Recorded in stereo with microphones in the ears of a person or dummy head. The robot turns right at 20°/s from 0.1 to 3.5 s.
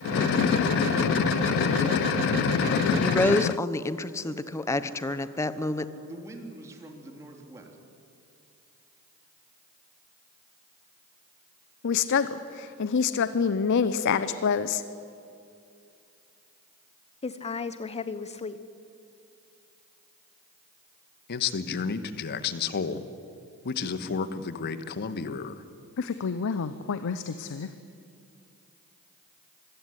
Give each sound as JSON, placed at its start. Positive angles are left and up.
{"t": 3.0, "sound": "a woman speaking", "side_deg": 10, "distance_m": 1.0}
{"t": 6.0, "sound": "a man speaking", "side_deg": -15, "distance_m": 3.5}
{"t": 11.8, "sound": "a woman speaking", "side_deg": 55, "distance_m": 0.8}
{"t": 17.2, "sound": "a woman speaking", "side_deg": 25, "distance_m": 0.9}
{"t": 21.3, "sound": "a man speaking", "side_deg": 65, "distance_m": 1.2}
{"t": 26.0, "sound": "a woman speaking", "side_deg": 60, "distance_m": 0.8}